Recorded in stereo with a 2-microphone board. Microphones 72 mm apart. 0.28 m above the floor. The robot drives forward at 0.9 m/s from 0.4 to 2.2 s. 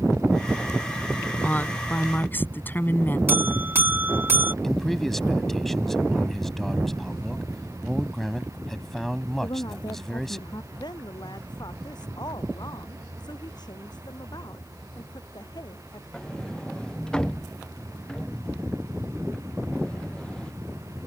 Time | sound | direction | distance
1.4 | a woman speaking | 25° left (ahead or behind) | ?
3.3 | a buzzer | 30° right (ahead or behind) | ?
4.6 | a man speaking | 5° left (ahead or behind) | ?
9.4 | a woman speaking | 80° left | ?
10.7 | a woman speaking | 75° left (ahead or behind) | ?
16.1 | a sliding door | 10° left (ahead or behind) | ?